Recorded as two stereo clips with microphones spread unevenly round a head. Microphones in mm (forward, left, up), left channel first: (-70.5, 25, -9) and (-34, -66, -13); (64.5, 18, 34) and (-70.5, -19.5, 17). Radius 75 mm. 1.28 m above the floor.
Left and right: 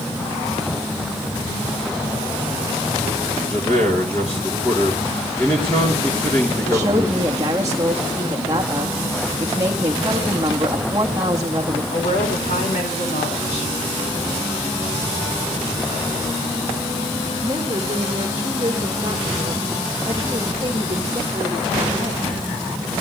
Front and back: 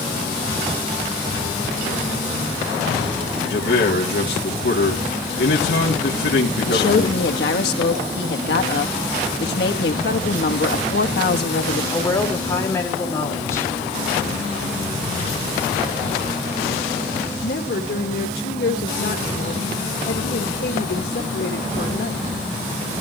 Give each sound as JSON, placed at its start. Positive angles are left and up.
{"t": 3.5, "sound": "a man speaking", "azimuth_deg": 30, "distance_m": 3.0}
{"t": 6.7, "sound": "a woman speaking", "azimuth_deg": 0, "distance_m": 1.6}
{"t": 11.9, "sound": "a woman speaking", "azimuth_deg": 85, "distance_m": 5.0}
{"t": 17.4, "sound": "a woman speaking", "azimuth_deg": -5, "distance_m": 2.0}